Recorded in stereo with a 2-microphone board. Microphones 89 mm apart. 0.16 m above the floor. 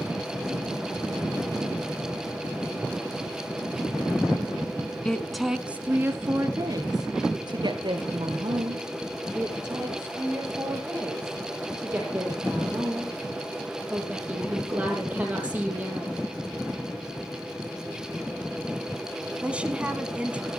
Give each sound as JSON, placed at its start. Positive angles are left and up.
{"t": 5.0, "sound": "a woman speaking", "side_deg": 10, "distance_m": 1.3}
{"t": 9.3, "sound": "a woman speaking", "side_deg": -15, "distance_m": 5.0}
{"t": 13.9, "sound": "a woman speaking", "side_deg": -15, "distance_m": 5.0}
{"t": 19.4, "sound": "a woman speaking", "side_deg": -15, "distance_m": 1.3}